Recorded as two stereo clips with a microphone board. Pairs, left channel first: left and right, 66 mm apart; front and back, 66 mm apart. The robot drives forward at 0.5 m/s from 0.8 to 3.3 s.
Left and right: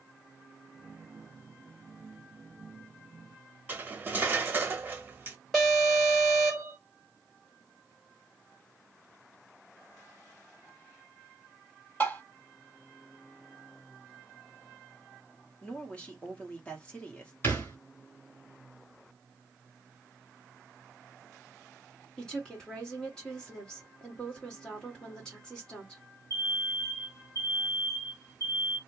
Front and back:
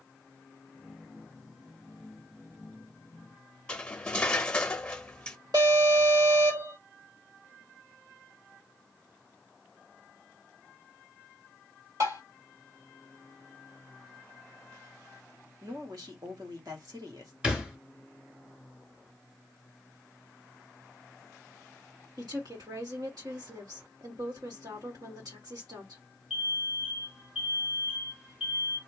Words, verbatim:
Nor was she overly fastidious. He took it, raising it to his lips, and both were startled when the taxi stopped.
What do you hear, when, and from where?
3.7 s cutlery clinking: 60° right, 0.7 m
5.5 s an alarm: 175° left, 1.9 m
12.0 s tapping: 155° left, 2 m
15.6 s a woman speaking: 160° left, 1.2 m
17.4 s a thud: 115° left, 1.5 m
22.2 s a woman speaking: 170° left, 1.9 m
26.3 s an alarm: 105° left, 1.5 m